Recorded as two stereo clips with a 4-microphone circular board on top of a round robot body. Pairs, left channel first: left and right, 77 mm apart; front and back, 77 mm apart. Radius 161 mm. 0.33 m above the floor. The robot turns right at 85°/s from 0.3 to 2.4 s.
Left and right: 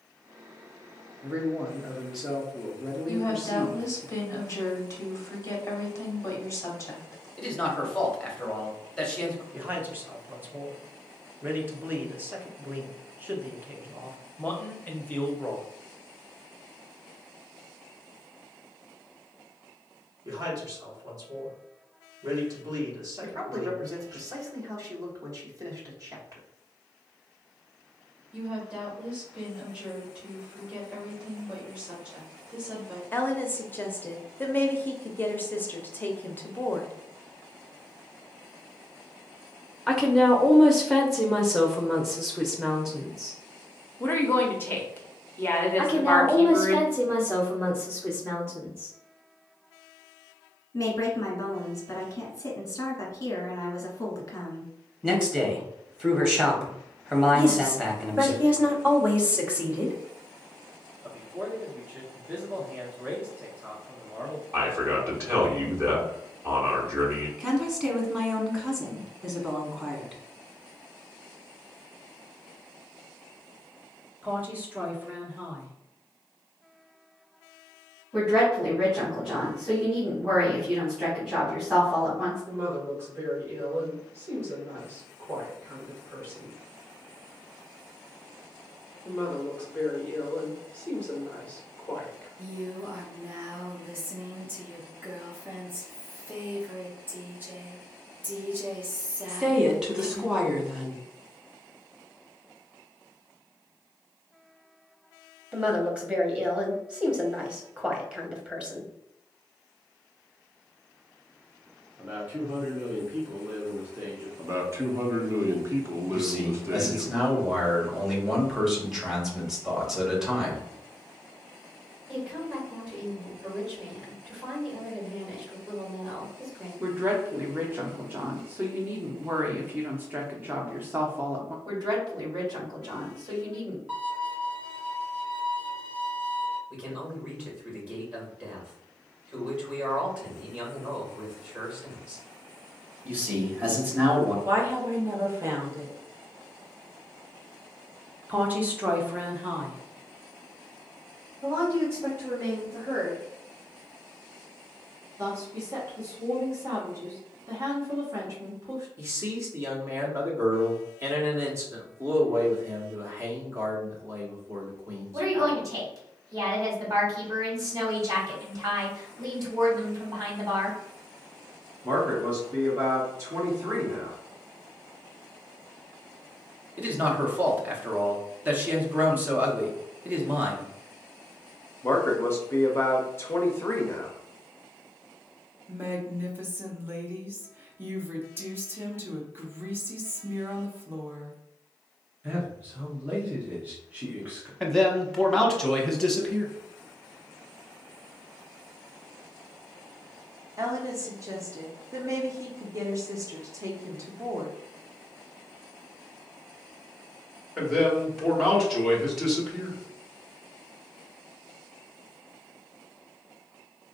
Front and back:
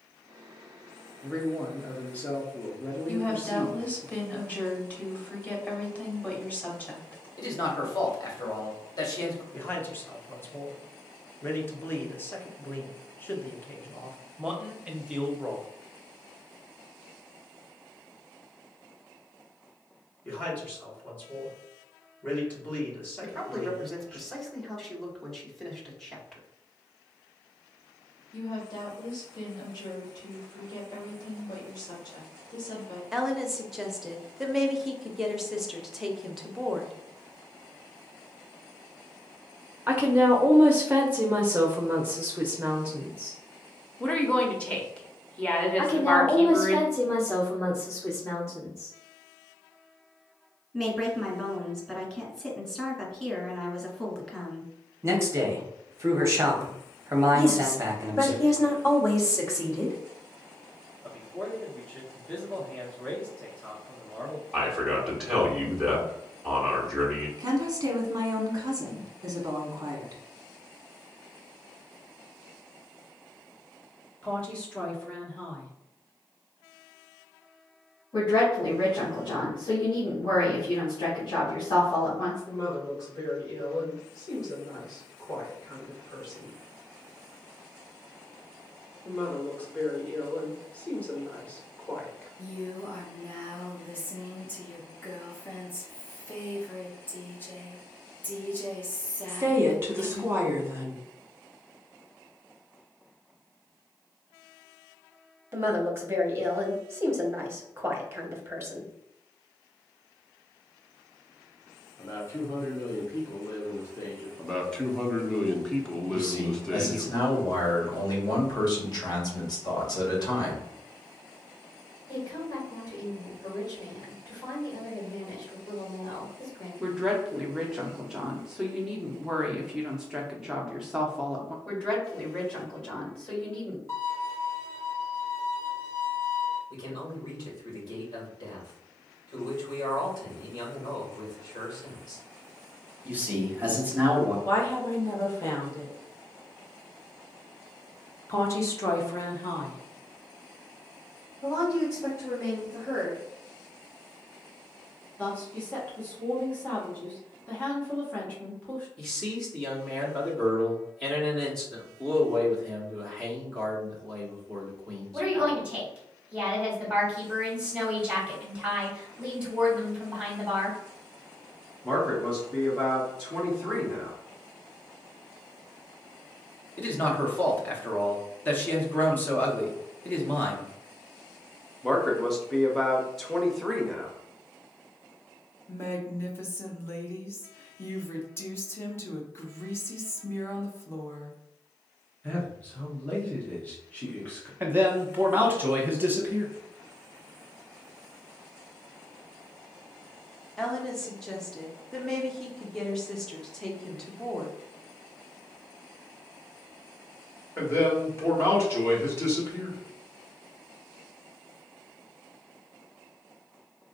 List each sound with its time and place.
1.2 s a man speaking: 90° right, 1.0 m; by 4.1 s 10° left, 1.0 m
3.1 s a woman speaking: 60° left, 1.4 m
7.4 s a man speaking: 15° left, 1.4 m
9.5 s a man speaking: 45° right, 1.0 m
14.4 s a man speaking: 120° left, 0.9 m
20.2 s a man speaking: 65° right, 1.6 m
23.2 s a man speaking: 85° right, 1.7 m
28.3 s a woman speaking: 15° right, 1.9 m
33.1 s a woman speaking: 100° left, 0.9 m
39.9 s a woman speaking: 175° right, 0.8 m
44.0 s a woman speaking: 60° left, 1.1 m
45.8 s a woman speaking: 40° right, 2.0 m
50.7 s a woman speaking: 80° left, 1.6 m
55.0 s a man speaking: 160° right, 1.1 m
57.3 s a woman speaking: 30° right, 1.5 m
61.0 s a man speaking: 55° right, 1.2 m
64.5 s a man speaking: 90° right, 1.7 m
67.4 s a woman speaking: 165° right, 1.2 m
74.2 s a woman speaking: 55° right, 1.3 m
78.1 s a woman speaking: 5° right, 1.8 m
82.5 s a woman speaking: 40° right, 1.7 m
89.0 s a woman speaking: 40° left, 1.5 m
92.4 s a woman speaking: 45° right, 1.1 m
99.3 s a woman speaking: 160° right, 1.4 m
105.5 s a woman speaking: 155° right, 1.2 m
112.0 s a man speaking: 30° right, 1.1 m
114.4 s a man speaking: 80° right, 1.0 m
116.1 s a man speaking: 5° right, 1.7 m
122.1 s a woman speaking: 15° right, 2.0 m
126.8 s a woman speaking: 105° right, 0.9 m
131.7 s a woman speaking: 75° right, 1.7 m
133.9 s a violin: 30° right, 1.8 m
136.7 s a man speaking: 15° right, 2.0 m
143.1 s a man speaking: 135° right, 1.4 m
144.4 s a woman speaking: 45° right, 1.3 m
148.3 s a woman speaking: 30° right, 1.0 m
151.4 s a woman speaking: 40° right, 1.7 m
155.2 s a woman speaking: 65° right, 1.5 m
159.0 s a man speaking: 80° right, 1.6 m
165.1 s a woman speaking: 105° right, 1.6 m
171.8 s a man speaking: 70° right, 1.5 m
176.8 s a man speaking: 45° right, 1.2 m
181.8 s a man speaking: 85° left, 0.9 m
185.7 s a woman speaking: 40° right, 1.2 m
192.2 s a man speaking: 50° right, 1.2 m
194.6 s a man speaking: 170° left, 1.2 m
200.6 s a woman speaking: 80° right, 1.0 m
207.6 s a man speaking: 5° left, 1.6 m